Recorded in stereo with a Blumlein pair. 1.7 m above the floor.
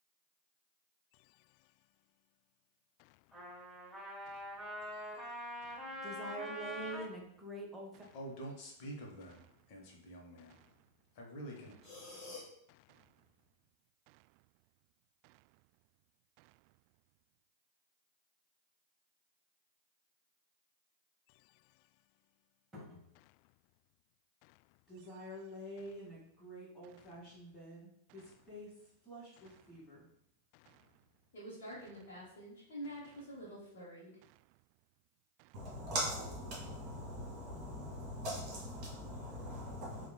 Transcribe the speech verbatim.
Desire lay in a great old fa- Oh, don't speak of them, answered the young man. I really can... Desire lay in a great old-fashioned bed, his face flushed with fever. It was dark in the passage, and Madge was a little flurried.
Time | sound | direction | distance
3.3 | a trumpet | 5° left | 1.5 m
6.0 | a woman speaking | 10° right | 0.6 m
8.1 | a man speaking | 45° left | 0.7 m
11.8 | breathing | 30° left | 0.8 m
22.7 | a cupboard door | 20° right | 0.8 m
24.9 | a woman speaking | 15° left | 1.3 m
31.3 | a woman speaking | 55° left | 0.8 m
35.5 | a splash | 35° right | 1.2 m